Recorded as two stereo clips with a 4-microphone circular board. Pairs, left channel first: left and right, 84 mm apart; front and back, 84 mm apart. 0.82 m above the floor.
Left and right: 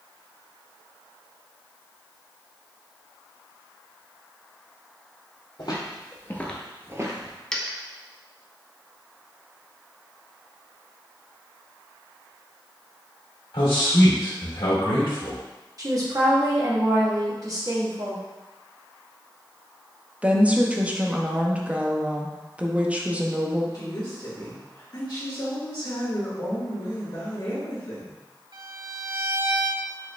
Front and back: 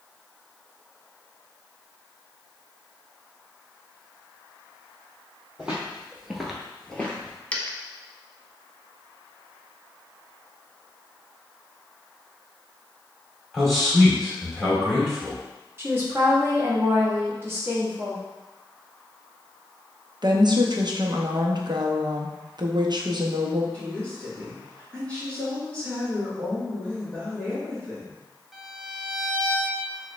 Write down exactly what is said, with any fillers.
How sweet and how grateful. She was proudly and royally disdainful. Then Sir Tristram unarmed Galleron, the which was a noble. She used to be, and she's always had her own way about everything.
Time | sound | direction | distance
5.6 | footsteps | 100° left | 1.6 m
7.5 | a dropped coin | 20° left | 0.7 m
13.5 | a man speaking | 90° left | 2 m
15.8 | a woman speaking | 120° right | 1.3 m
20.2 | a woman speaking | 160° right | 0.6 m
23.7 | a woman speaking | 70° left | 1.7 m
28.5 | a violin | 95° right | 1.1 m